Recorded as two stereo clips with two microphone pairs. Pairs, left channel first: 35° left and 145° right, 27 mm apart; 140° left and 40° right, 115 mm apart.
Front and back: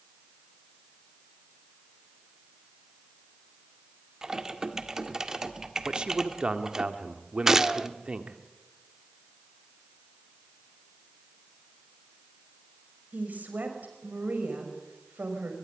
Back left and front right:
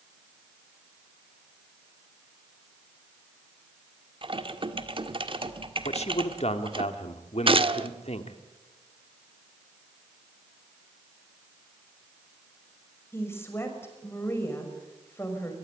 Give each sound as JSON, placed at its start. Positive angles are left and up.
{"t": 4.2, "sound": "typing on a keyboard", "azimuth_deg": -80, "distance_m": 1.6}
{"t": 5.8, "sound": "a man speaking", "azimuth_deg": 160, "distance_m": 1.9}
{"t": 7.5, "sound": "a gunshot", "azimuth_deg": -75, "distance_m": 0.9}
{"t": 13.1, "sound": "a woman speaking", "azimuth_deg": -150, "distance_m": 5.5}